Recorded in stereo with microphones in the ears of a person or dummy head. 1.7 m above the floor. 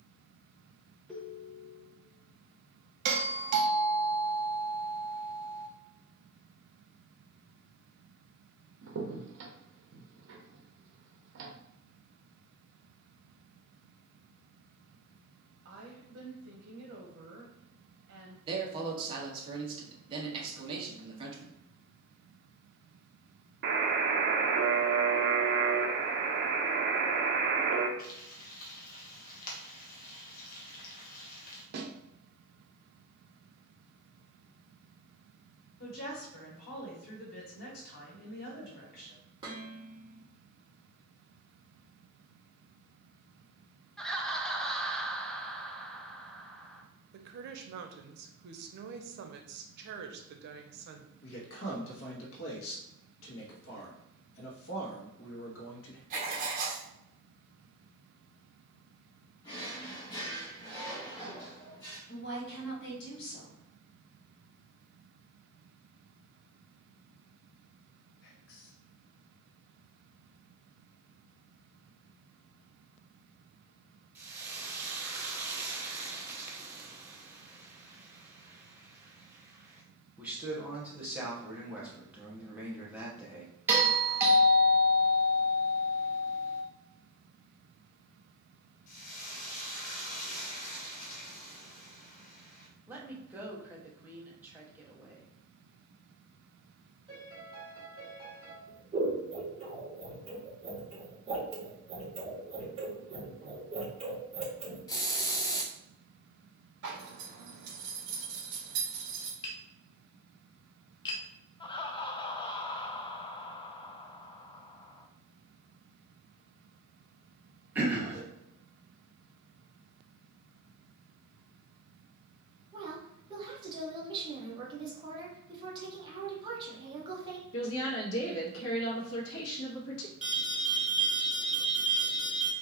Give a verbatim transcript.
There followed silence for an instant, then an exclamation from the Frenchman. So Jasper and Polly threw the bits next time in the other direction. Mountains, whose snowy summits cherish the dying sun. We had come to find a place to make a farm, and a farm we were going to... Why cannot they do so? We stood on to the southward and westward during the remainder of that day. Let me go, cried the queen, and tried to get away. Missionary work in this quarter before taking our departure, hey, Uncle Faith? Josiana and David carried on the flirtation of a particular...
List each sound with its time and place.
1.1 s a ringtone: 5° left (ahead or behind), 1.3 m
3.0 s a doorbell: 60° right (ahead or behind), 0.7 m
8.8 s a crack: 70° right (ahead or behind), 0.9 m
15.7 s a woman speaking: 70° right (ahead or behind), 0.9 m
18.5 s a man speaking: 25° right (ahead or behind), 1.3 m
23.6 s a buzzer: 60° right (ahead or behind), 0.7 m
28.0 s frying: 50° left (ahead or behind), 1.1 m
31.7 s a snare drum: 60° right (ahead or behind), 1.0 m
35.8 s a woman speaking: 60° left (ahead or behind), 1.5 m
39.4 s dishes clattering: 25° right (ahead or behind), 1.8 m
44.0 s laughter: 5° left (ahead or behind), 0.7 m
47.1 s a woman speaking: 55° right (ahead or behind), 0.6 m
51.2 s a man speaking: 80° left, 1.4 m
56.1 s writing: 45° right (ahead or behind), 1.2 m
59.4 s a drawer: 30° left (ahead or behind), 1.8 m
62.1 s a woman speaking: 65° left (ahead or behind), 2 m
68.2 s whispering: 65° left (ahead or behind), 1.1 m
74.2 s frying: 10° right (ahead or behind), 0.6 m
80.2 s a man speaking: 5° right (ahead or behind), 1.1 m
83.7 s a doorbell: 15° right (ahead or behind), 1.0 m
88.9 s frying: 45° left (ahead or behind), 1.6 m
92.9 s a woman speaking: 5° right (ahead or behind), 1.0 m
97.1 s a piano: 25° right (ahead or behind), 1.9 m
98.7 s scissors: 30° right (ahead or behind), 2.0 m
104.9 s a hiss: 25° left (ahead or behind), 0.6 m
106.8 s a zipper: 70° right (ahead or behind), 2 m
109.4 s tapping: 25° left (ahead or behind), 0.8 m
111.6 s laughter: 30° left (ahead or behind), 0.5 m
117.8 s throat clearing: 10° right (ahead or behind), 0.9 m
122.7 s a woman speaking: 25° right (ahead or behind), 1.1 m
127.5 s a woman speaking: 80° left, 1.4 m
130.2 s an alarm: centre (ahead or behind), 1.2 m